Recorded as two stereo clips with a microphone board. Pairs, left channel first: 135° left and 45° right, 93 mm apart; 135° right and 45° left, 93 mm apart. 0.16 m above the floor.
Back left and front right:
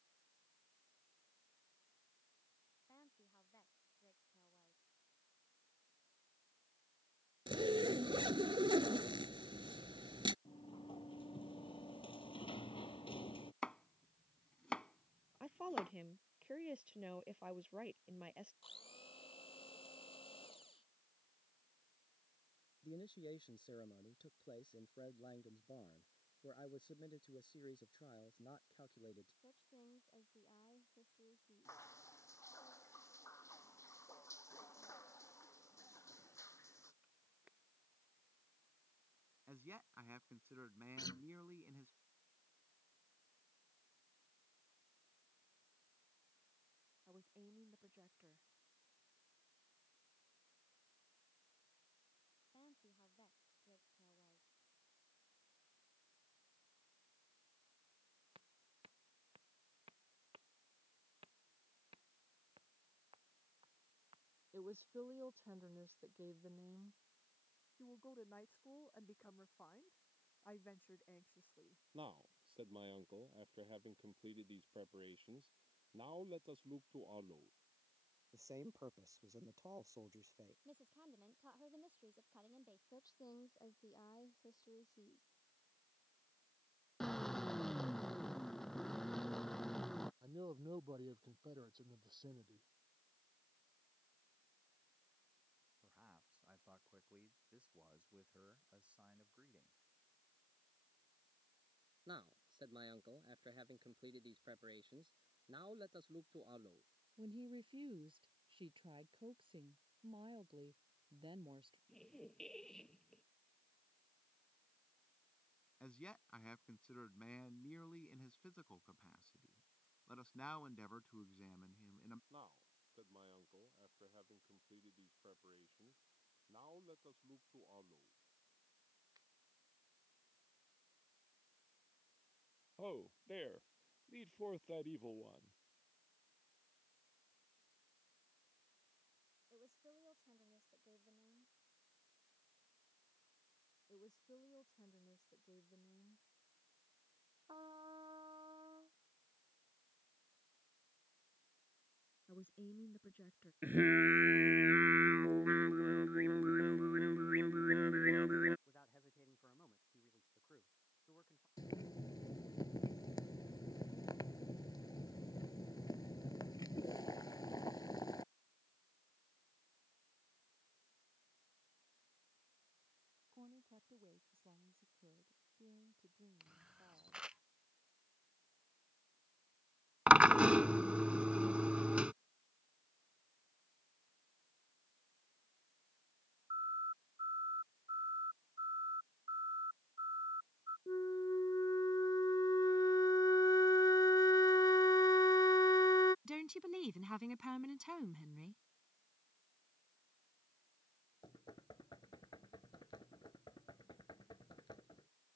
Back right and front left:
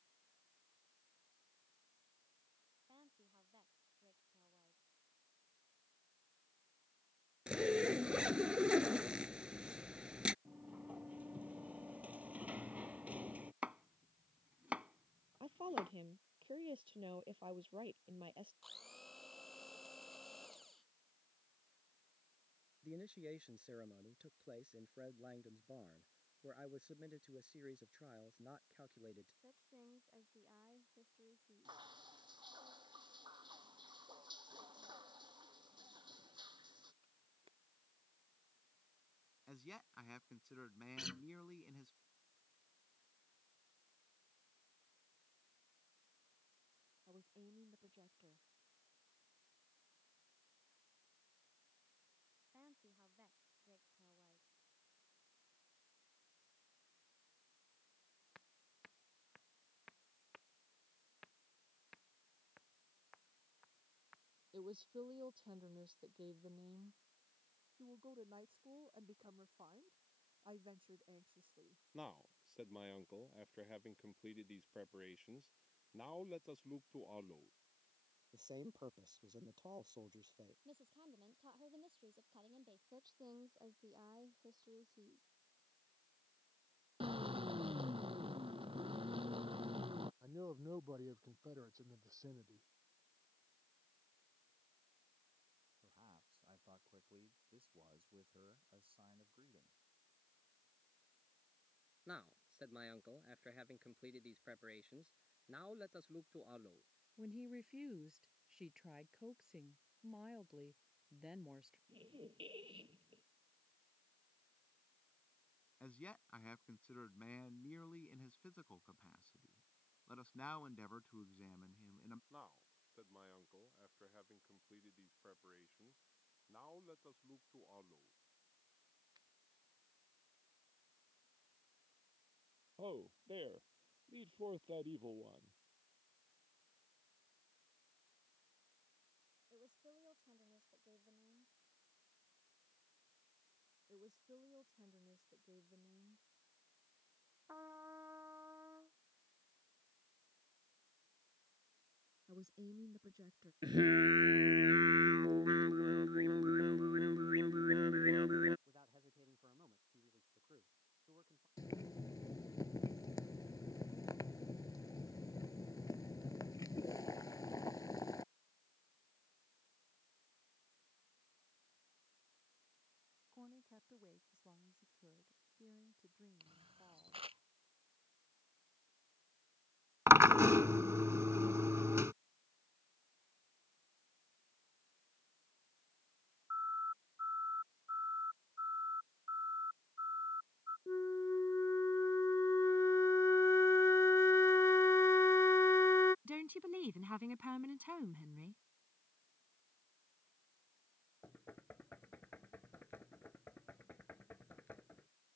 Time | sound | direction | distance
2.9 | a woman speaking | 80° left | ?
7.5 | a zipper | 35° right | ?
10.4 | a sliding door | 120° left | ?
13.6 | chopping | 80° left | ?
15.4 | a woman speaking | 35° left | ?
18.6 | a blender | 135° left | ?
22.8 | a man speaking | 120° left | ?
29.4 | a woman speaking | 110° left | ?
31.6 | dripping | 75° left | ?
37.0 | a camera shutter | 30° left | ?
39.5 | a man speaking | 45° right | ?
41.0 | a guitar | 125° left | ?
47.1 | a woman speaking | 20° left | ?
52.5 | a woman speaking | 110° left | ?
58.4 | hammering | 50° right | ?
64.5 | a woman speaking | 20° left | ?
67.8 | a woman speaking | 65° left | ?
71.9 | a man speaking | 40° right | ?
78.3 | a man speaking | 5° left | ?
80.7 | a woman speaking | 30° left | ?
82.9 | a woman speaking | 85° left | ?
87.0 | a drill | 50° left | ?
90.2 | a man speaking | 5° right | ?
95.8 | a man speaking | 30° left | ?
102.1 | a man speaking | 35° right | ?
107.2 | a woman speaking | 40° right | ?
111.9 | a squeak | 50° left | ?
115.8 | a man speaking | 170° right | ?
122.3 | a man speaking | 40° right | ?
129.2 | a finger snap | straight ahead | ?
132.8 | a man speaking | 50° left | ?
139.5 | a woman speaking | 5° left | ?
143.9 | a woman speaking | 90° left | ?
147.5 | a trumpet | 20° right | ?
152.3 | a woman speaking | 70° left | ?
153.6 | singing | 20° left | ?
158.7 | a man speaking | 65° left | ?
161.6 | boiling | straight behind | ?
173.3 | a woman speaking | 35° right | ?
176.4 | a camera shutter | 35° left | ?
180.1 | a drill | 20° left | ?
186.5 | a siren | 25° right | ?
190.9 | a flute | 170° left | ?
196.2 | a woman speaking | 25° left | ?
201.2 | knocking | 160° left | ?